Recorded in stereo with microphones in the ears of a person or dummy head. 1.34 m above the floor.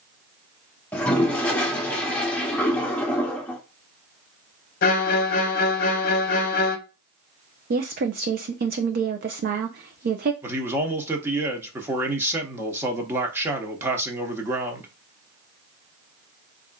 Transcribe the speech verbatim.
Yes, Prince Jason, answered Medea with a smile. You have hit... But he was almost at the edge before any sentinel saw the black shadow passing over the ground.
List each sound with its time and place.
0.9 s a toilet flushing: 5° left (ahead or behind), 0.7 m
4.8 s a violin: 55° left (ahead or behind), 0.7 m
7.7 s a woman speaking: 55° right (ahead or behind), 0.7 m
10.4 s a man speaking: 10° right (ahead or behind), 0.8 m